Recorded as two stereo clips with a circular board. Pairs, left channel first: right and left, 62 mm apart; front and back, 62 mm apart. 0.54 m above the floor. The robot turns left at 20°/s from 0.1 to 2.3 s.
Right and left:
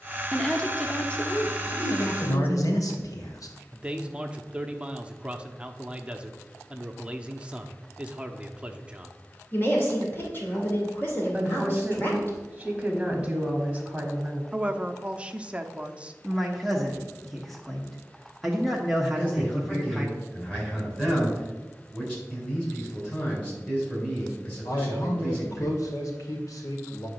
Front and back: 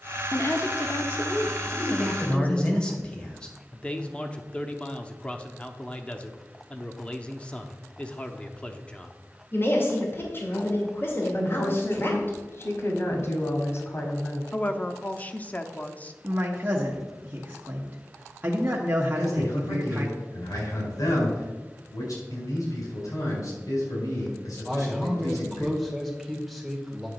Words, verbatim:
An addict at accident? What happened or missed? he asked. A day's march of thirty miles across an alkali desert under a blazing sun is hardly a pleasure jaunt. You may have seen a picture of an inquisitive mouse trapped. Unfortunately, she could not do all this quite alone. However, all she said was, "My cousin," he explained. "I do not know how to As they say hunt for you, me, and I hunt them, which in these peaceful times is for me a I sufficiently humbly pleasing quote. close as keepsake long.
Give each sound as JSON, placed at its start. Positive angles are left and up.
{"t": 0.3, "sound": "a woman speaking", "azimuth_deg": -10, "distance_m": 0.9}
{"t": 1.6, "sound": "a man speaking", "azimuth_deg": -60, "distance_m": 1.8}
{"t": 3.7, "sound": "a man speaking", "azimuth_deg": 45, "distance_m": 0.8}
{"t": 9.5, "sound": "a woman speaking", "azimuth_deg": -45, "distance_m": 2.0}
{"t": 11.3, "sound": "a woman speaking", "azimuth_deg": 15, "distance_m": 1.7}
{"t": 14.5, "sound": "a woman speaking", "azimuth_deg": 40, "distance_m": 0.7}
{"t": 16.2, "sound": "a man speaking", "azimuth_deg": -175, "distance_m": 1.0}
{"t": 19.1, "sound": "a man speaking", "azimuth_deg": -20, "distance_m": 4.5}
{"t": 24.6, "sound": "a man speaking", "azimuth_deg": -90, "distance_m": 2.0}